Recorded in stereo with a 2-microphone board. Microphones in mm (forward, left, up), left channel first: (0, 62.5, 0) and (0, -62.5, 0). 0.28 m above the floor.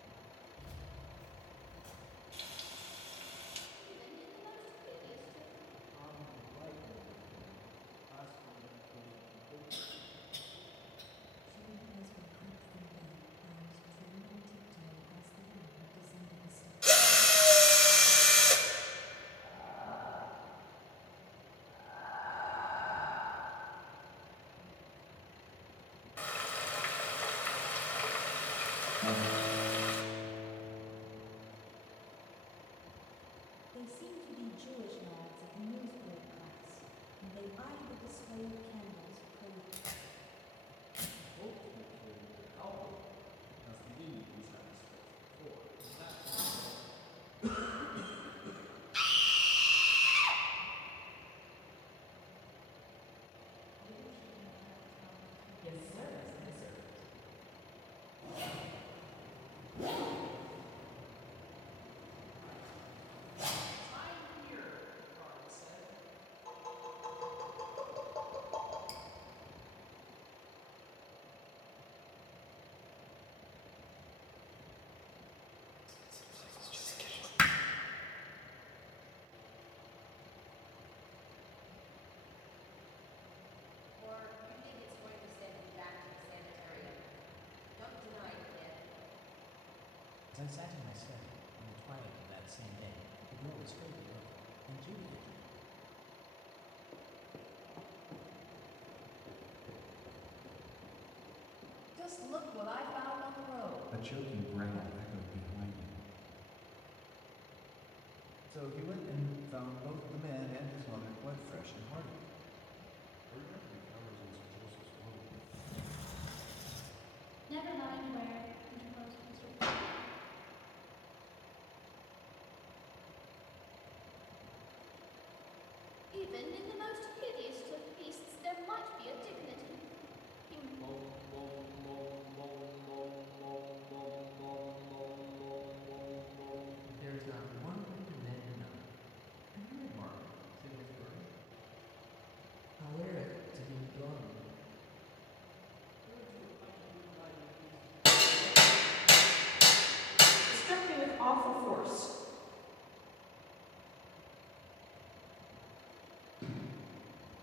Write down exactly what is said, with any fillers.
They seem to be Jewish lads of the newsboy class, and they eye the display of candles critically. Ultimately, the couple has the Indians had Yes, sir. Yes, sir. As I sat in my study, in the twilight of that same day, the door was fairly open, and Judy entered. Just look what I found on the road. A choking growl echoed behind him. So he went and found both the man and his mother quite fresh and hearty. Never mind where, interposed Mister Even in the most hideous of beasts there might be a dignity. There is not one thing to men enough. Have you read Mark, said Miss Burton? Aware to be done. Struck me with awful force.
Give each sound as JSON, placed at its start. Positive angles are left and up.
{"t": 0.6, "sound": "keys jangling", "side_deg": 5, "distance_m": 2.5}
{"t": 2.3, "sound": "frying", "side_deg": -55, "distance_m": 0.7}
{"t": 3.8, "sound": "a woman speaking", "side_deg": 35, "distance_m": 1.8}
{"t": 5.8, "sound": "a man speaking", "side_deg": 20, "distance_m": 2.5}
{"t": 9.7, "sound": "a cough", "side_deg": 25, "distance_m": 1.6}
{"t": 11.5, "sound": "a woman speaking", "side_deg": 25, "distance_m": 1.3}
{"t": 16.8, "sound": "a drill", "side_deg": 5, "distance_m": 0.7}
{"t": 19.4, "sound": "breathing", "side_deg": 25, "distance_m": 0.7}
{"t": 26.2, "sound": "frying", "side_deg": 15, "distance_m": 0.5}
{"t": 29.0, "sound": "a guitar", "side_deg": -75, "distance_m": 3.0}
{"t": 33.7, "sound": "a woman speaking", "side_deg": 30, "distance_m": 1.0}
{"t": 39.7, "sound": "tearing paper", "side_deg": 30, "distance_m": 0.8}
{"t": 41.2, "sound": "a man speaking", "side_deg": -45, "distance_m": 2.5}
{"t": 45.8, "sound": "cutlery clinking", "side_deg": -40, "distance_m": 2.0}
{"t": 47.4, "sound": "a cough", "side_deg": -50, "distance_m": 1.9}
{"t": 48.9, "sound": "a scream", "side_deg": -5, "distance_m": 1.4}
{"t": 53.8, "sound": "a woman speaking", "side_deg": 35, "distance_m": 2.5}
{"t": 55.6, "sound": "a woman speaking", "side_deg": 20, "distance_m": 2.0}
{"t": 58.2, "sound": "a zipper", "side_deg": -80, "distance_m": 3.0}
{"t": 63.8, "sound": "a woman speaking", "side_deg": -35, "distance_m": 3.0}
{"t": 66.5, "sound": "tapping", "side_deg": -30, "distance_m": 1.2}
{"t": 68.9, "sound": "dripping", "side_deg": -85, "distance_m": 0.8}
{"t": 75.9, "sound": "whispering", "side_deg": 5, "distance_m": 1.1}
{"t": 77.4, "sound": "hammering", "side_deg": 10, "distance_m": 0.7}
{"t": 84.0, "sound": "a woman speaking", "side_deg": -35, "distance_m": 3.0}
{"t": 90.3, "sound": "a man speaking", "side_deg": -35, "distance_m": 1.1}
{"t": 96.9, "sound": "footsteps", "side_deg": 15, "distance_m": 1.3}
{"t": 102.0, "sound": "a woman speaking", "side_deg": -10, "distance_m": 1.0}
{"t": 103.9, "sound": "a man speaking", "side_deg": 0, "distance_m": 1.3}
{"t": 108.5, "sound": "a man speaking", "side_deg": -15, "distance_m": 1.1}
{"t": 113.3, "sound": "a man speaking", "side_deg": -40, "distance_m": 1.5}
{"t": 115.3, "sound": "a sliding door", "side_deg": 55, "distance_m": 0.6}
{"t": 117.5, "sound": "a woman speaking", "side_deg": 30, "distance_m": 1.5}
{"t": 119.6, "sound": "a clap", "side_deg": 30, "distance_m": 1.0}
{"t": 126.1, "sound": "a woman speaking", "side_deg": -5, "distance_m": 1.2}
{"t": 130.8, "sound": "singing", "side_deg": 55, "distance_m": 1.1}
{"t": 136.9, "sound": "a man speaking", "side_deg": -30, "distance_m": 1.6}
{"t": 142.8, "sound": "a man speaking", "side_deg": -55, "distance_m": 2.5}
{"t": 146.1, "sound": "a man speaking", "side_deg": -60, "distance_m": 2.5}
{"t": 148.1, "sound": "hammering", "side_deg": 45, "distance_m": 0.5}
{"t": 150.4, "sound": "a woman speaking", "side_deg": -10, "distance_m": 2.5}
{"t": 156.4, "sound": "an explosion", "side_deg": -35, "distance_m": 3.0}